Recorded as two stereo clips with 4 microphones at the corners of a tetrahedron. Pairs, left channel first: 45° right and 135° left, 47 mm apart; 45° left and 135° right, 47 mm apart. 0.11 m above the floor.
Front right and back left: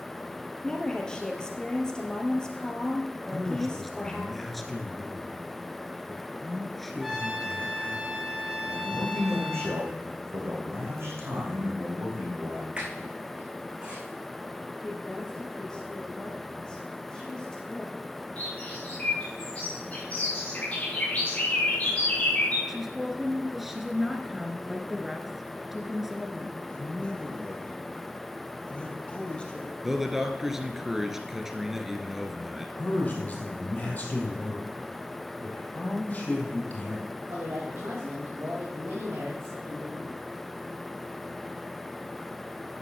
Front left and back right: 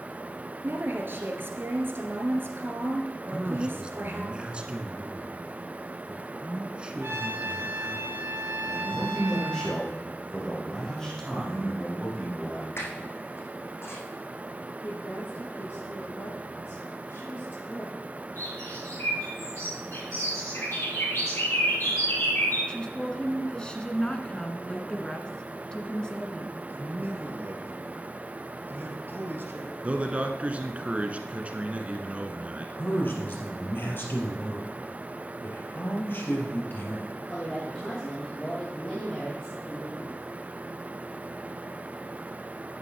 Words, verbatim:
Never had she experienced a moment's calm or peace or happiness. Looking at herself for the last time in the looking glass. She told him that she did not come like the rest to console him. Though the doctors encouraged Katerina Ivanovna, hers was the master work. But how should we care? Oh, you had a cousin, well, many merits.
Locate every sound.
0.6 s a woman speaking: 110° right, 2.5 m
3.3 s a man speaking: 125° right, 1.5 m
7.0 s a trumpet: 135° right, 4 m
8.7 s a man speaking: 120° left, 5.5 m
12.8 s a squeak: 70° left, 3 m
14.8 s a woman speaking: 30° left, 5.5 m
18.4 s a bird: 20° left, 4 m
22.7 s a woman speaking: 60° left, 1.5 m
26.7 s a man speaking: 105° right, 3 m
29.8 s a man speaking: 145° right, 1.3 m
32.8 s a man speaking: 10° left, 3.5 m
37.2 s a woman speaking: 115° left, 4.5 m